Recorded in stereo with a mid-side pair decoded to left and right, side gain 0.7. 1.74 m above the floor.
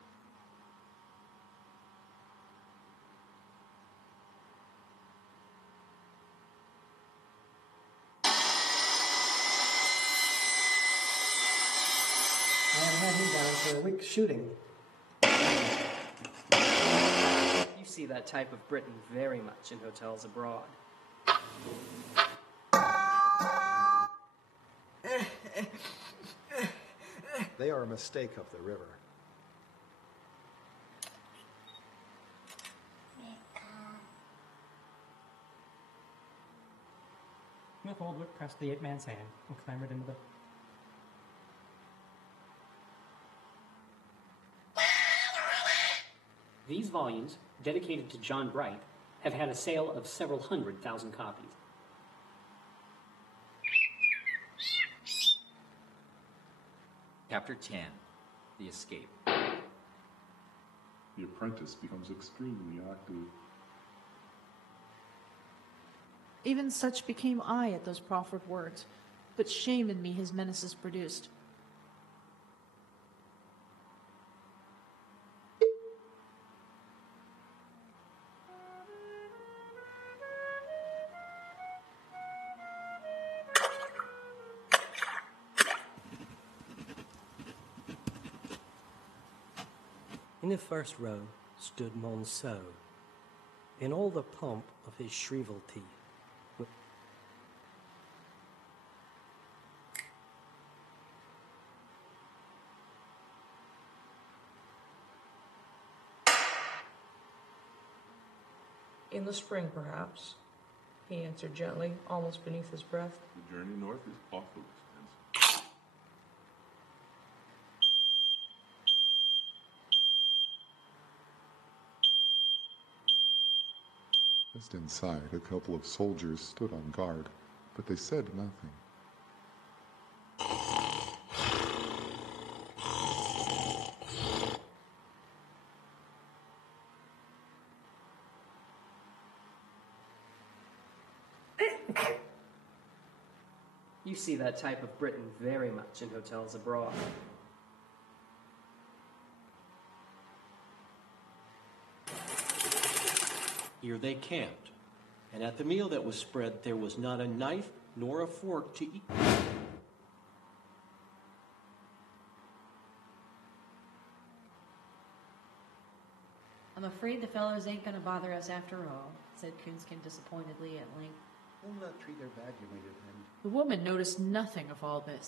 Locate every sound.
8.2 s sawing: 5° right, 1.4 m
12.7 s a man speaking: 60° right, 1.7 m
15.2 s a blender: 5° right, 0.6 m
17.8 s a man speaking: 40° right, 1.1 m
21.3 s ticking: 45° right, 0.6 m
22.7 s an alarm: 25° right, 0.6 m
25.0 s crying: straight ahead, 1.1 m
27.6 s a man speaking: 50° left, 0.6 m
31.0 s a camera shutter: 5° right, 0.9 m
33.1 s a child speaking: 70° right, 1.7 m
37.8 s a man speaking: 25° left, 0.9 m
44.8 s a shout: 55° left, 0.5 m
46.7 s a man speaking: 25° right, 1.3 m
53.6 s a bird: 5° right, 0.7 m
57.3 s a man speaking: 30° right, 1.0 m
59.3 s a gunshot: 55° left, 0.6 m
61.2 s a man speaking: 70° right, 1.8 m
66.5 s a woman speaking: 35° right, 0.6 m
75.6 s a cowbell: 60° right, 0.7 m
78.5 s a flute: 25° right, 1.2 m
83.5 s a splash: 5° right, 1.2 m
86.0 s writing: 20° right, 0.5 m
90.4 s a man speaking: 30° right, 0.5 m
99.9 s a finger snap: 45° right, 0.6 m
106.3 s a clap: 40° right, 1.6 m
109.1 s a woman speaking: 20° right, 1.6 m
113.3 s a man speaking: 50° right, 1.1 m
115.3 s chewing: 40° right, 0.6 m
117.8 s a fire alarm: 45° right, 1.2 m
124.5 s a man speaking: 25° right, 0.6 m
130.4 s snoring: 55° left, 0.7 m
141.6 s a sneeze: 65° right, 1.1 m
144.1 s a man speaking: 55° right, 1.2 m
146.8 s a whoosh: 65° right, 1.1 m
152.1 s a bird: 5° left, 0.8 m
153.8 s a man speaking: 25° right, 1.1 m
159.1 s a whoosh: 60° left, 0.6 m
166.8 s a woman speaking: 70° right, 1.8 m
171.6 s a man speaking: 10° right, 1.3 m
173.4 s a woman speaking: 60° right, 1.0 m